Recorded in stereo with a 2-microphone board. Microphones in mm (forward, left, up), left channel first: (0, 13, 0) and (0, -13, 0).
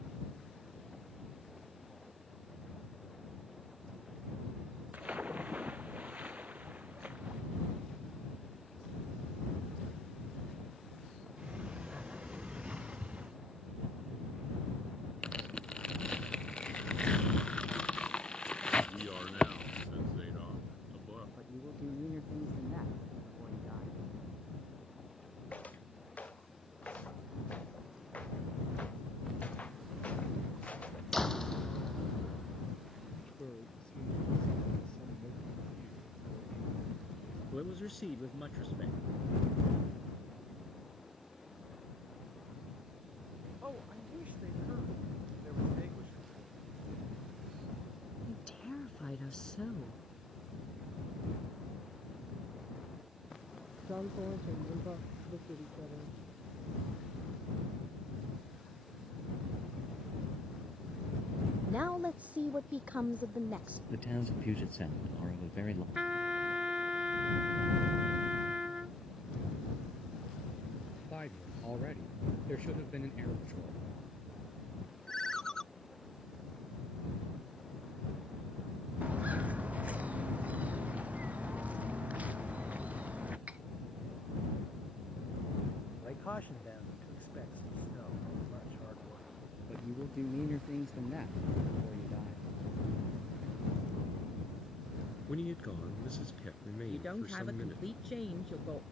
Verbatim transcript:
It was received with much respect. Oh, I wish they'd heard. There was negligible. You terrified us so. John Paul and Wilbur looked at each other. Now let's see what becomes of the next. The towns of Puget Sound are of a very long... Already. There should have been an air patrol. I cautioned them to expect some snow and much hard work. But you will do meaner things than that before you die. When he had gone, Missus Pett remained for some minutes. You don't have a complete change, you'll go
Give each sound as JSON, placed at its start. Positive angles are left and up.
{"t": 4.9, "sound": "a splash", "side_deg": -85}
{"t": 11.4, "sound": "a sliding door", "side_deg": -50}
{"t": 15.2, "sound": "tearing paper", "side_deg": 40}
{"t": 18.9, "sound": "a man speaking", "side_deg": -25}
{"t": 21.4, "sound": "a man speaking", "side_deg": -35}
{"t": 25.5, "sound": "footsteps", "side_deg": 75}
{"t": 31.1, "sound": "a door slam", "side_deg": 20}
{"t": 33.1, "sound": "a man speaking", "side_deg": 40}
{"t": 37.5, "sound": "a man speaking", "side_deg": 0}
{"t": 43.6, "sound": "a man speaking", "side_deg": -80}
{"t": 48.3, "sound": "a woman speaking", "side_deg": 25}
{"t": 53.9, "sound": "a woman speaking", "side_deg": -65}
{"t": 61.6, "sound": "a woman speaking", "side_deg": -70}
{"t": 63.9, "sound": "a man speaking", "side_deg": 60}
{"t": 66.0, "sound": "a trumpet", "side_deg": -40}
{"t": 71.1, "sound": "a man speaking", "side_deg": 50}
{"t": 75.1, "sound": "a ringtone", "side_deg": 25}
{"t": 79.0, "sound": "footsteps", "side_deg": -70}
{"t": 83.5, "sound": "cutlery clinking", "side_deg": -60}
{"t": 86.0, "sound": "a man speaking", "side_deg": 80}
{"t": 89.7, "sound": "a man speaking", "side_deg": -5}
{"t": 95.3, "sound": "a man speaking", "side_deg": 35}
{"t": 96.8, "sound": "a woman speaking", "side_deg": 10}